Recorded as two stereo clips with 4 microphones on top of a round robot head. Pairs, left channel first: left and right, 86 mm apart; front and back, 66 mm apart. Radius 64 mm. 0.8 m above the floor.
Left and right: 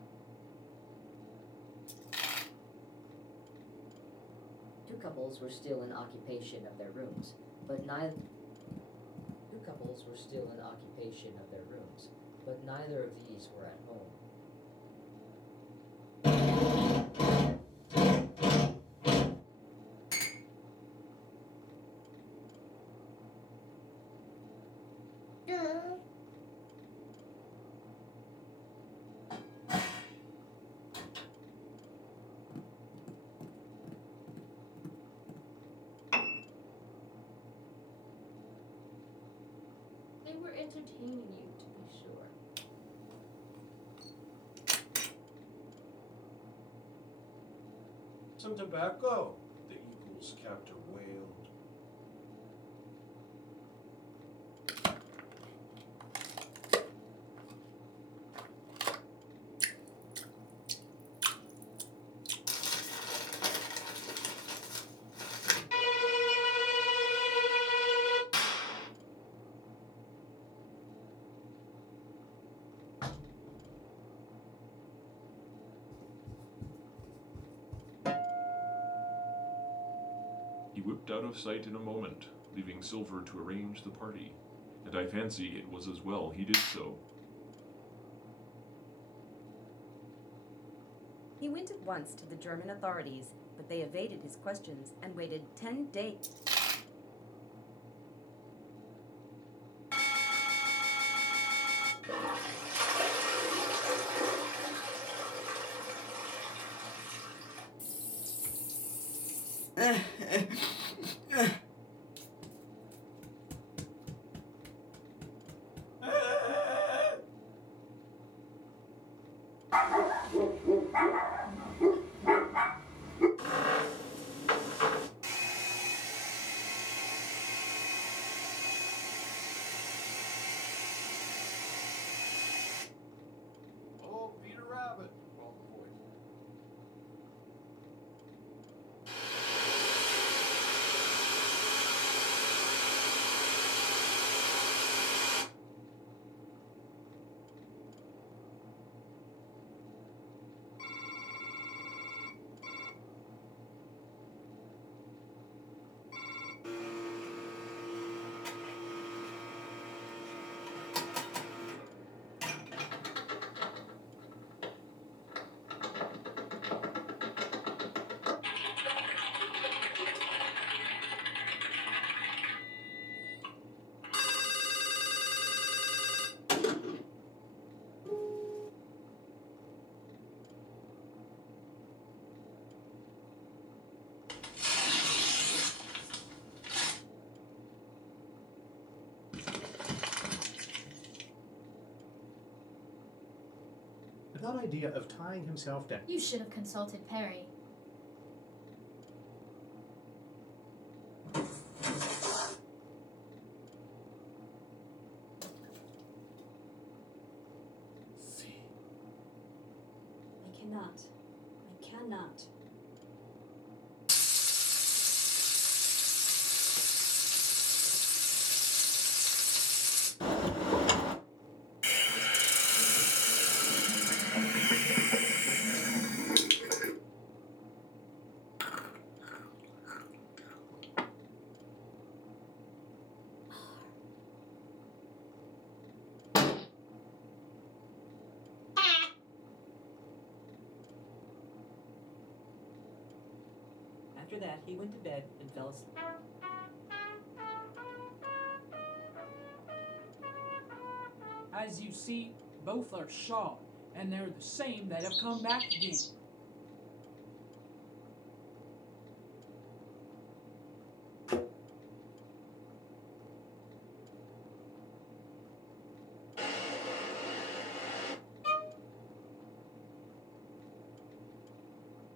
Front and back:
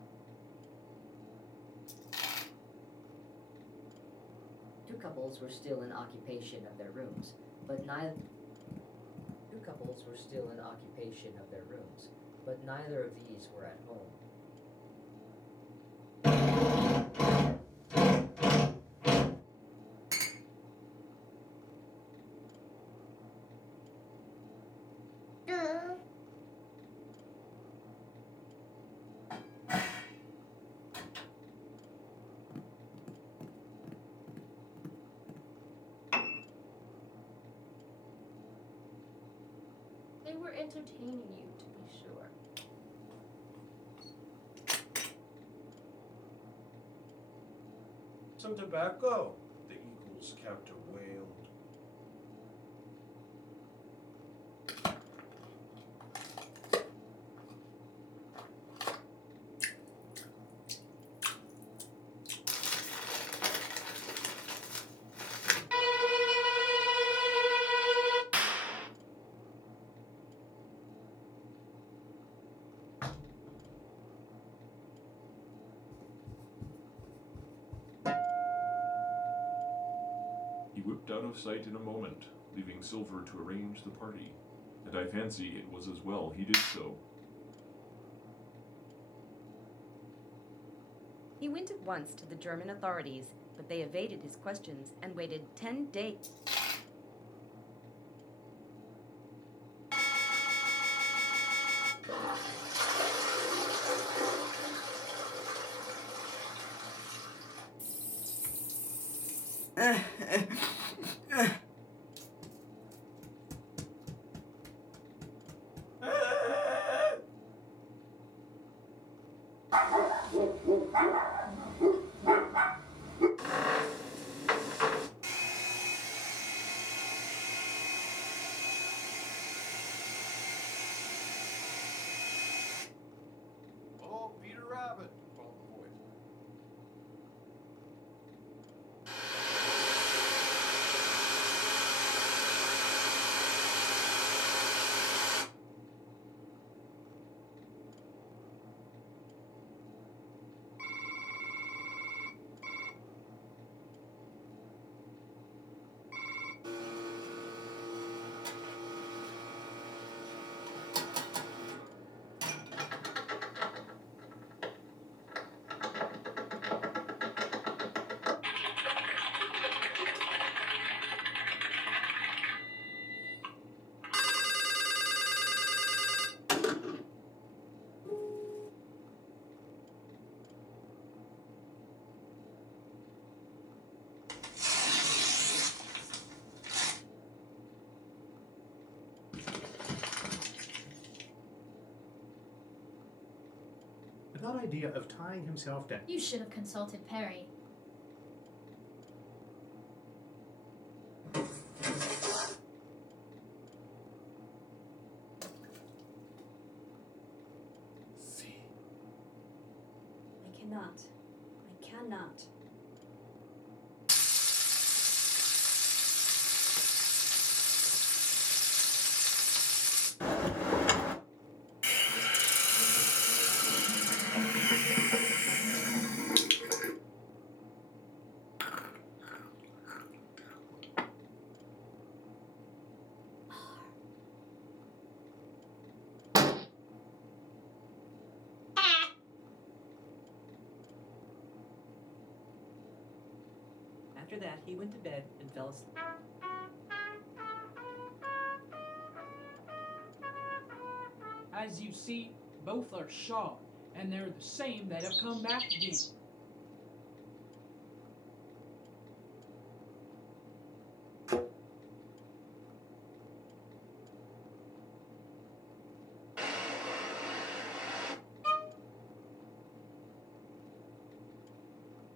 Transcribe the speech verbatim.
Two couples were still in occupation of their rooms, but neither two couples were still in occupation of their rooms, but neither of these were at home. They were entertaining you, to be sure. Some tobacco, the eagle's captor wailed. He whipped out of sight in a moment, leaving Silver to arrange the party, and I fancy it was as well he did so. He went at once to the German authorities, but they evaded his questions and waited ten days. Oh, Peter Rabbit, called the voice. That idea of tying himself down. You should have consulted Perry. See. I cannot. I cannot. After that, he went to bed and fell asleep. As you see, both are shot, and they're the same that have come back again.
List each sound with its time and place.
1.9 s a dropped coin: 25° left, 0.7 m
4.9 s a man speaking: 115° left, 1.5 m
7.1 s tapping: 65° left, 2.5 m
9.5 s a man speaking: 65° left, 2.5 m
16.2 s a drill: 80° left, 1.6 m
20.1 s a clink: 145° left, 0.8 m
25.5 s a child speaking: 80° left, 0.7 m
29.3 s a cupboard door: 65° left, 1.6 m
32.5 s tapping: 70° left, 0.7 m
36.1 s a piano: 50° left, 1.4 m
40.2 s a woman speaking: 95° left, 2 m
42.6 s a camera shutter: 75° right, 0.8 m
48.4 s a man speaking: 120° left, 1.7 m
54.7 s a crack: 60° right, 0.7 m
59.6 s dripping: 55° right, 0.6 m
62.5 s crumpling: 65° left, 1.0 m
65.7 s a violin: 110° left, 0.5 m
68.3 s a clap: 120° left, 0.8 m
73.0 s knocking: 65° left, 1.3 m
75.9 s footsteps: 65° left, 1.8 m; by 77.9 s 85° right, 1.0 m
78.0 s a guitar: straight behind, 1.3 m
80.8 s a man speaking: 20° right, 1.0 m
86.5 s a clap: 75° left, 2 m
91.4 s a woman speaking: 120° left, 0.5 m
96.2 s a dropped coin: 50° right, 0.6 m
99.9 s an alarm: 55° left, 1.3 m
102.0 s a toilet flushing: 155° right, 0.6 m
107.8 s a running tap: 70° left, 2 m
109.8 s crying: 60° left, 0.6 m
112.2 s tape being pulled: 160° right, 0.8 m
116.0 s a scream: 70° left, 2 m
119.7 s a dog barking: 175° right, 0.8 m
123.4 s a crack: 100° left, 1.7 m
125.2 s a hair dryer: 140° right, 0.7 m
134.0 s a man speaking: 90° left, 1.3 m
139.1 s a hair dryer: 105° left, 2.5 m
150.8 s typing on a keyboard: 115° left, 0.8 m
156.6 s a blender: straight behind, 0.6 m
162.8 s a squeak: 85° left, 1.6 m
168.4 s typing on a keyboard: 110° left, 0.9 m
174.1 s a ringtone: 85° left, 1.2 m
176.5 s a gunshot: 95° left, 2 m
178.1 s a piano: 25° left, 0.6 m
184.3 s tearing paper: 165° left, 1.0 m
189.3 s crumpling: 30° right, 0.8 m
194.3 s a man speaking: 60° left, 1.9 m
196.1 s a woman speaking: 100° right, 1.1 m
201.2 s crushing: 110° left, 1.8 m
205.4 s a splash: 85° left, 2 m
207.8 s whispering: 85° left, 2 m
210.4 s a woman speaking: 65° left, 2.5 m
214.1 s frying: 75° left, 1.5 m
220.2 s a bell: 65° left, 2 m
221.8 s a hiss: 45° left, 1.1 m
228.6 s chewing: 50° left, 0.8 m
233.5 s whispering: 100° left, 2 m
236.3 s an explosion: 150° left, 0.5 m
238.8 s breathing: 70° left, 1.3 m
244.2 s a man speaking: 105° left, 1.4 m
245.9 s a trumpet: 90° left, 2 m
251.5 s a woman speaking: 130° right, 0.6 m
255.0 s a bird: 105° left, 2 m
261.3 s a thud: 150° left, 0.6 m
266.4 s a drawer: 105° left, 2 m
268.4 s a violin: 105° left, 1.6 m